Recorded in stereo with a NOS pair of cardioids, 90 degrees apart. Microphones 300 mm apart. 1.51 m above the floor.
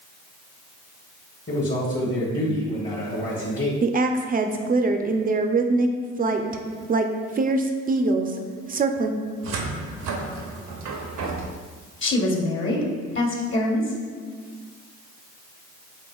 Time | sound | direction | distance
1.5 | a man speaking | 30° left | 1.1 m
3.8 | a woman speaking | 30° right | 0.5 m
9.4 | a cupboard door | 70° right | 0.8 m
12.0 | a woman speaking | 40° left | 1.3 m